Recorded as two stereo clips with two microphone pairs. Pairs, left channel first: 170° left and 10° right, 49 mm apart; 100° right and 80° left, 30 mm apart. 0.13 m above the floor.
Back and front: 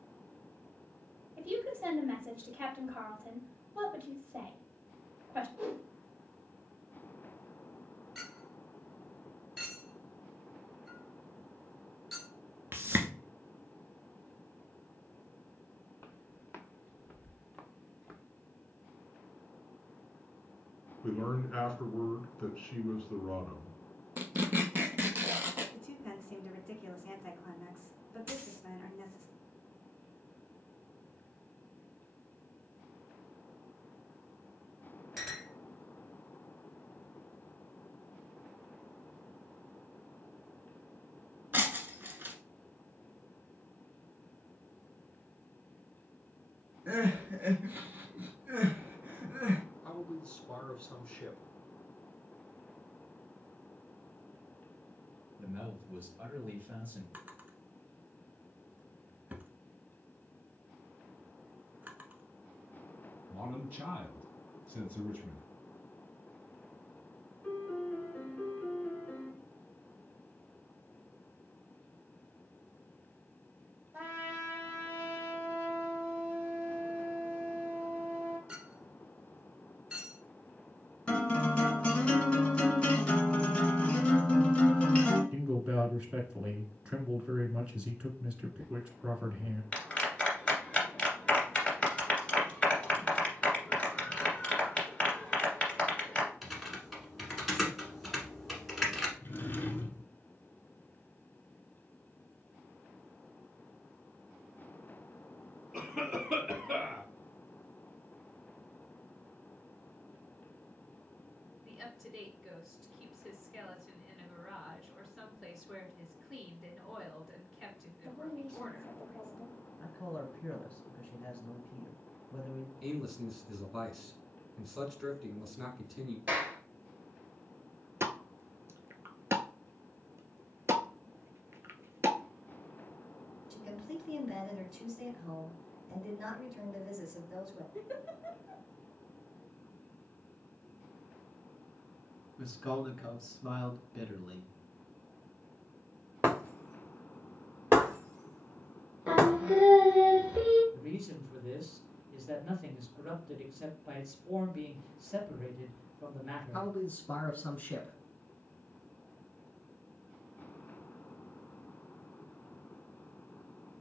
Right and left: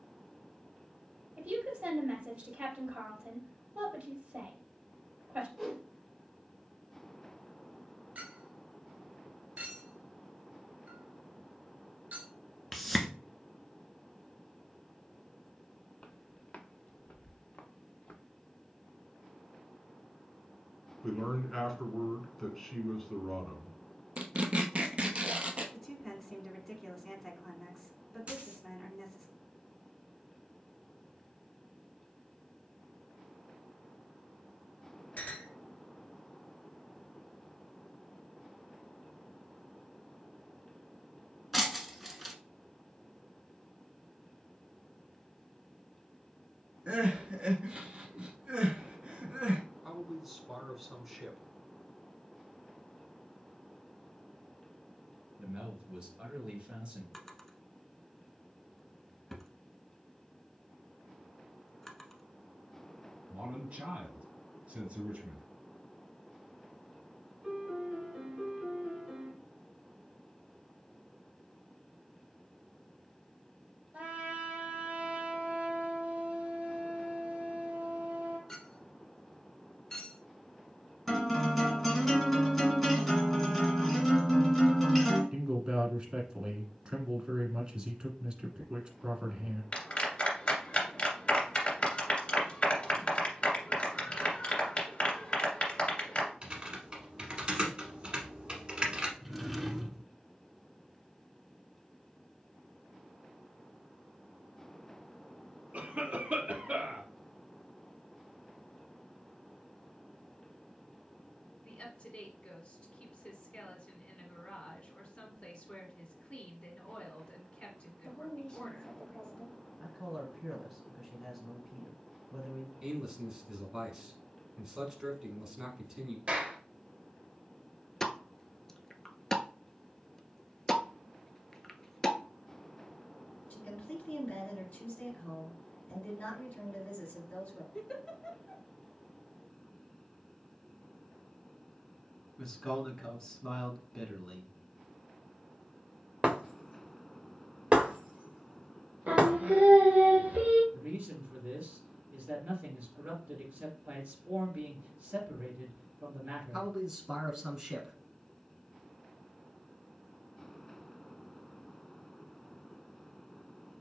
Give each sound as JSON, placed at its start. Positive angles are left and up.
{"t": 1.4, "sound": "a woman speaking", "azimuth_deg": 45, "distance_m": 3.0}
{"t": 5.6, "sound": "a whoosh", "azimuth_deg": -15, "distance_m": 1.8}
{"t": 8.2, "sound": "a clink", "azimuth_deg": 75, "distance_m": 1.4}
{"t": 12.7, "sound": "a whoosh", "azimuth_deg": -10, "distance_m": 0.7}
{"t": 16.0, "sound": "footsteps", "azimuth_deg": -155, "distance_m": 1.3}
{"t": 21.0, "sound": "a man speaking", "azimuth_deg": -175, "distance_m": 1.1}
{"t": 24.2, "sound": "tearing paper", "azimuth_deg": 35, "distance_m": 0.9}
{"t": 25.7, "sound": "a woman speaking", "azimuth_deg": -155, "distance_m": 1.1}
{"t": 28.3, "sound": "a dropped coin", "azimuth_deg": 30, "distance_m": 2.5}
{"t": 35.2, "sound": "a clink", "azimuth_deg": -100, "distance_m": 1.8}
{"t": 41.5, "sound": "breaking glass", "azimuth_deg": -5, "distance_m": 0.7}
{"t": 46.9, "sound": "crying", "azimuth_deg": 35, "distance_m": 1.2}
{"t": 49.8, "sound": "a man speaking", "azimuth_deg": 155, "distance_m": 1.1}
{"t": 55.4, "sound": "a man speaking", "azimuth_deg": 35, "distance_m": 2.5}
{"t": 57.1, "sound": "a drawer", "azimuth_deg": -25, "distance_m": 0.7}
{"t": 63.3, "sound": "a man speaking", "azimuth_deg": 35, "distance_m": 3.0}
{"t": 67.4, "sound": "a piano", "azimuth_deg": 135, "distance_m": 1.2}
{"t": 73.9, "sound": "a trumpet", "azimuth_deg": 45, "distance_m": 2.5}
{"t": 78.5, "sound": "a clink", "azimuth_deg": -60, "distance_m": 0.9}
{"t": 81.1, "sound": "a guitar", "azimuth_deg": -165, "distance_m": 1.8}
{"t": 85.3, "sound": "a man speaking", "azimuth_deg": 45, "distance_m": 1.7}
{"t": 89.7, "sound": "a clap", "azimuth_deg": -130, "distance_m": 2.0}
{"t": 96.4, "sound": "typing on a keyboard", "azimuth_deg": 80, "distance_m": 1.2}
{"t": 99.2, "sound": "a drawer", "azimuth_deg": 160, "distance_m": 0.7}
{"t": 105.7, "sound": "a cough", "azimuth_deg": 70, "distance_m": 3.0}
{"t": 111.6, "sound": "a woman speaking", "azimuth_deg": -105, "distance_m": 1.9}
{"t": 118.0, "sound": "a woman speaking", "azimuth_deg": -125, "distance_m": 1.6}
{"t": 119.8, "sound": "a man speaking", "azimuth_deg": 170, "distance_m": 1.6}
{"t": 122.8, "sound": "a man speaking", "azimuth_deg": 80, "distance_m": 1.1}
{"t": 126.3, "sound": "a clap", "azimuth_deg": 40, "distance_m": 2.0}
{"t": 128.0, "sound": "a pop", "azimuth_deg": -25, "distance_m": 0.5}
{"t": 133.5, "sound": "a woman speaking", "azimuth_deg": -105, "distance_m": 2.0}
{"t": 137.7, "sound": "a giggle", "azimuth_deg": -155, "distance_m": 1.5}
{"t": 142.4, "sound": "a man speaking", "azimuth_deg": -130, "distance_m": 1.1}
{"t": 146.2, "sound": "breaking glass", "azimuth_deg": 30, "distance_m": 1.6}
{"t": 149.1, "sound": "singing", "azimuth_deg": 55, "distance_m": 0.9}
{"t": 150.7, "sound": "a man speaking", "azimuth_deg": 65, "distance_m": 2.5}
{"t": 156.5, "sound": "a man speaking", "azimuth_deg": 140, "distance_m": 1.3}